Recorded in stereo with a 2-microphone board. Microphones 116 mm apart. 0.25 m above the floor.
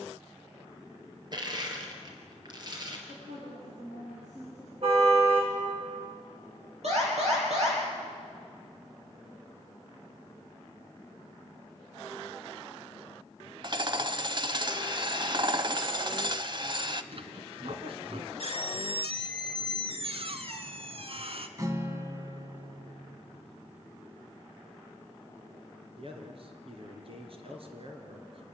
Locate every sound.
1.3 s crushing: 40° right (ahead or behind), 4 m
3.1 s a woman speaking: 75° right (ahead or behind), 8.5 m
4.8 s a car horn: 55° right (ahead or behind), 8 m
6.8 s an alarm: 65° right (ahead or behind), 9.5 m
13.6 s hammering: 40° right (ahead or behind), 0.9 m
17.1 s a squeak: 55° right (ahead or behind), 1.5 m
21.6 s a guitar: 30° right (ahead or behind), 1.6 m
26.0 s a man speaking: 50° right (ahead or behind), 4 m